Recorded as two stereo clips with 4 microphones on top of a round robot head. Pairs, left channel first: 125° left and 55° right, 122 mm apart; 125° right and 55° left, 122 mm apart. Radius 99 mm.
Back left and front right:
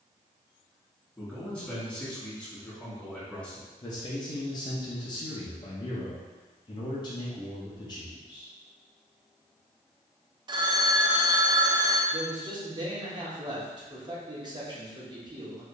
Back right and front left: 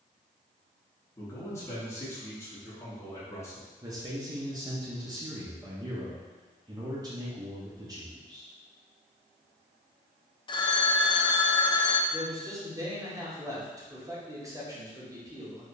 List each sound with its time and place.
1.2 s a man speaking: 165° right, 1.3 m
3.8 s a man speaking: 95° left, 0.9 m
10.5 s a phone ringing: 90° right, 0.5 m
12.1 s a man speaking: 5° right, 1.4 m